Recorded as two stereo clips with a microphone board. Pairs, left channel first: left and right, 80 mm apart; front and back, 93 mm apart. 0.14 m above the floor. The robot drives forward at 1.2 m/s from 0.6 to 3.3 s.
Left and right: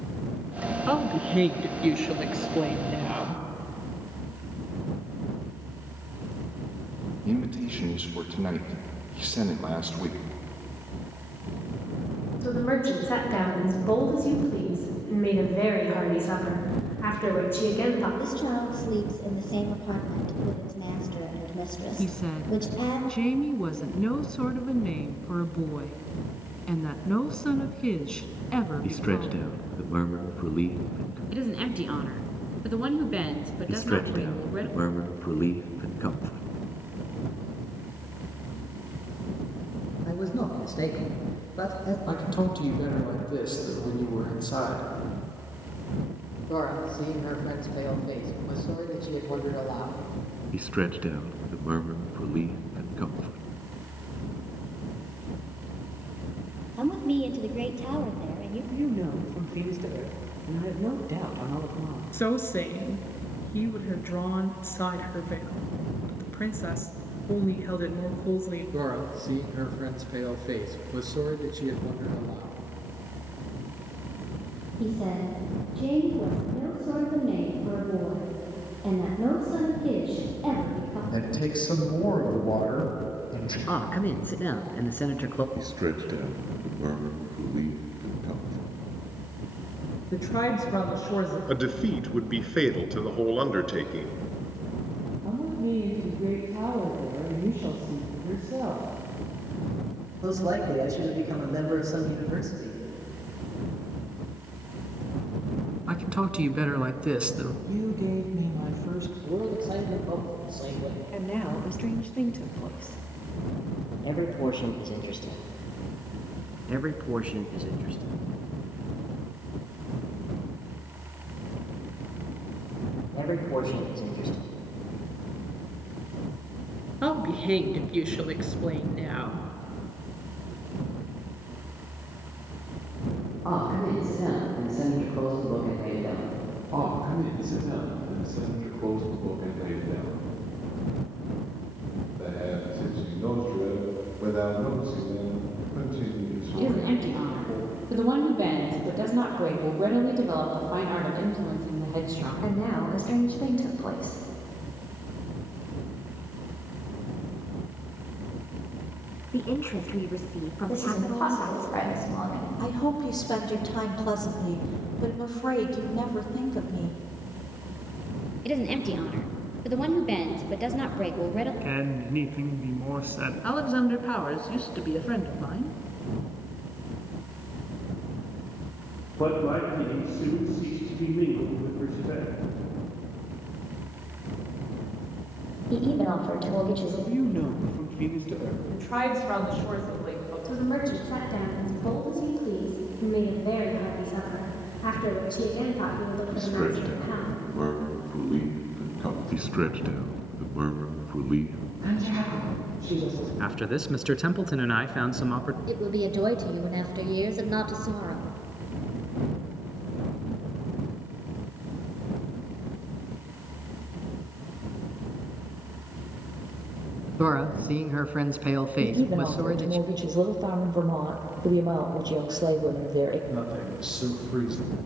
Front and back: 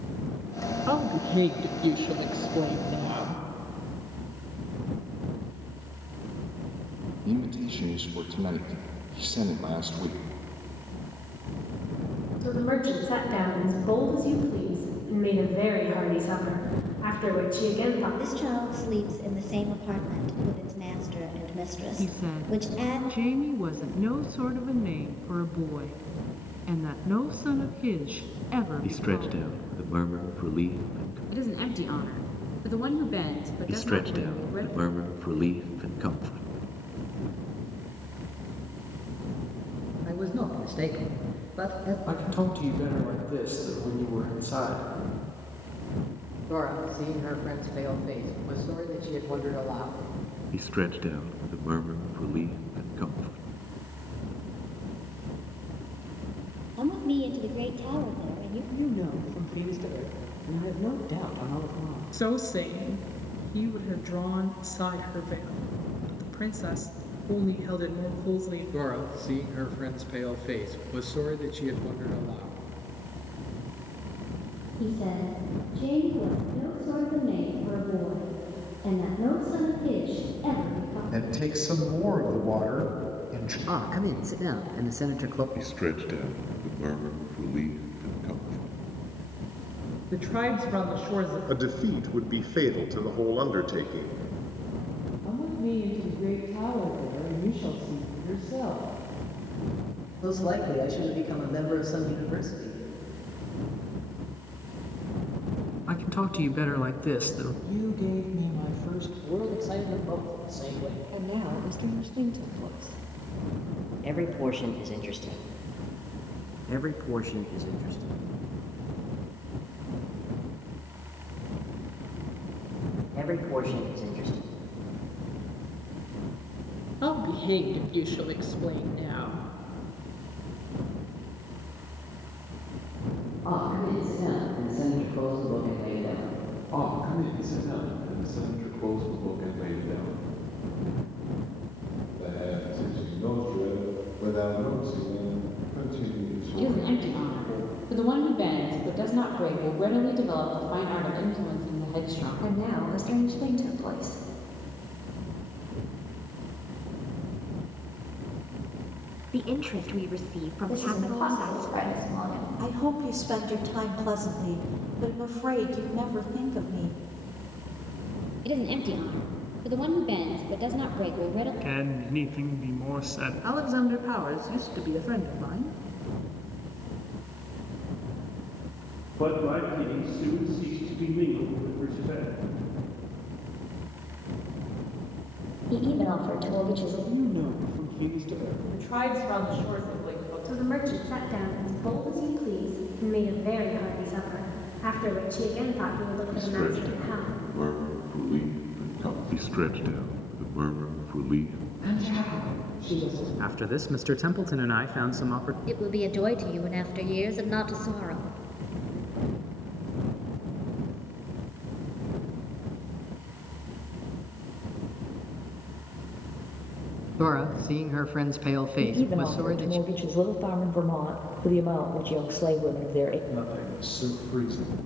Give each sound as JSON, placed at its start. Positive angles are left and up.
{"t": 0.9, "sound": "a woman speaking", "azimuth_deg": -155, "distance_m": 1.8}
{"t": 7.2, "sound": "a man speaking", "azimuth_deg": -165, "distance_m": 3.5}
{"t": 12.4, "sound": "a woman speaking", "azimuth_deg": 25, "distance_m": 8.0}
{"t": 18.2, "sound": "a woman speaking", "azimuth_deg": 95, "distance_m": 4.0}
{"t": 22.0, "sound": "a woman speaking", "azimuth_deg": 150, "distance_m": 1.1}
{"t": 28.8, "sound": "a man speaking", "azimuth_deg": 55, "distance_m": 1.0}
{"t": 31.3, "sound": "a woman speaking", "azimuth_deg": -25, "distance_m": 1.7}
{"t": 33.7, "sound": "a man speaking", "azimuth_deg": 100, "distance_m": 1.5}
{"t": 40.0, "sound": "a man speaking", "azimuth_deg": 110, "distance_m": 2.5}
{"t": 42.1, "sound": "a man speaking", "azimuth_deg": 70, "distance_m": 5.0}
{"t": 46.5, "sound": "a man speaking", "azimuth_deg": 75, "distance_m": 5.5}
{"t": 50.5, "sound": "a man speaking", "azimuth_deg": -140, "distance_m": 1.1}
{"t": 56.8, "sound": "a woman speaking", "azimuth_deg": -170, "distance_m": 3.5}
{"t": 58.7, "sound": "a man speaking", "azimuth_deg": -45, "distance_m": 3.0}
{"t": 62.1, "sound": "a woman speaking", "azimuth_deg": 40, "distance_m": 1.8}
{"t": 68.7, "sound": "a man speaking", "azimuth_deg": -90, "distance_m": 2.5}
{"t": 74.8, "sound": "a woman speaking", "azimuth_deg": -5, "distance_m": 5.5}
{"t": 81.1, "sound": "a man speaking", "azimuth_deg": 100, "distance_m": 6.0}
{"t": 83.7, "sound": "a man speaking", "azimuth_deg": 145, "distance_m": 1.9}
{"t": 85.5, "sound": "a man speaking", "azimuth_deg": -90, "distance_m": 2.5}
{"t": 90.1, "sound": "a woman speaking", "azimuth_deg": 110, "distance_m": 2.0}
{"t": 91.5, "sound": "a man speaking", "azimuth_deg": -170, "distance_m": 1.8}
{"t": 95.2, "sound": "a woman speaking", "azimuth_deg": -35, "distance_m": 4.0}
{"t": 100.2, "sound": "a man speaking", "azimuth_deg": -45, "distance_m": 8.5}
{"t": 105.9, "sound": "a man speaking", "azimuth_deg": -40, "distance_m": 1.2}
{"t": 107.6, "sound": "a woman speaking", "azimuth_deg": -45, "distance_m": 4.5}
{"t": 109.2, "sound": "a man speaking", "azimuth_deg": -70, "distance_m": 4.5}
{"t": 111.1, "sound": "a woman speaking", "azimuth_deg": 160, "distance_m": 3.0}
{"t": 114.0, "sound": "a man speaking", "azimuth_deg": 90, "distance_m": 3.0}
{"t": 116.7, "sound": "a man speaking", "azimuth_deg": -25, "distance_m": 1.2}
{"t": 123.1, "sound": "a man speaking", "azimuth_deg": 75, "distance_m": 7.5}
{"t": 127.0, "sound": "a woman speaking", "azimuth_deg": -15, "distance_m": 2.0}
{"t": 133.4, "sound": "a man speaking", "azimuth_deg": 5, "distance_m": 8.0}
{"t": 136.7, "sound": "a man speaking", "azimuth_deg": -50, "distance_m": 7.0}
{"t": 142.2, "sound": "a man speaking", "azimuth_deg": -15, "distance_m": 8.0}
{"t": 146.6, "sound": "a woman speaking", "azimuth_deg": -45, "distance_m": 6.0}
{"t": 152.4, "sound": "a woman speaking", "azimuth_deg": 15, "distance_m": 6.0}
{"t": 159.3, "sound": "a woman speaking", "azimuth_deg": 105, "distance_m": 1.3}
{"t": 160.7, "sound": "a woman speaking", "azimuth_deg": 30, "distance_m": 8.0}
{"t": 162.6, "sound": "a woman speaking", "azimuth_deg": 115, "distance_m": 3.5}
{"t": 168.4, "sound": "a woman speaking", "azimuth_deg": 175, "distance_m": 3.5}
{"t": 171.6, "sound": "a woman speaking", "azimuth_deg": -100, "distance_m": 1.4}
{"t": 173.4, "sound": "a woman speaking", "azimuth_deg": 150, "distance_m": 2.0}
{"t": 179.2, "sound": "a man speaking", "azimuth_deg": 35, "distance_m": 6.0}
{"t": 185.7, "sound": "a woman speaking", "azimuth_deg": 10, "distance_m": 5.5}
{"t": 187.1, "sound": "a man speaking", "azimuth_deg": 160, "distance_m": 4.0}
{"t": 188.7, "sound": "a woman speaking", "azimuth_deg": 5, "distance_m": 8.0}
{"t": 190.4, "sound": "a woman speaking", "azimuth_deg": 75, "distance_m": 8.0}
{"t": 196.3, "sound": "a man speaking", "azimuth_deg": 5, "distance_m": 6.5}
{"t": 199.3, "sound": "a man speaking", "azimuth_deg": -140, "distance_m": 1.3}
{"t": 201.8, "sound": "a woman speaking", "azimuth_deg": -45, "distance_m": 8.0}
{"t": 203.4, "sound": "a man speaking", "azimuth_deg": -170, "distance_m": 1.2}
{"t": 205.7, "sound": "a woman speaking", "azimuth_deg": -80, "distance_m": 2.0}
{"t": 217.2, "sound": "a man speaking", "azimuth_deg": -130, "distance_m": 1.1}
{"t": 218.8, "sound": "a woman speaking", "azimuth_deg": -65, "distance_m": 2.5}
{"t": 223.3, "sound": "a man speaking", "azimuth_deg": -10, "distance_m": 6.0}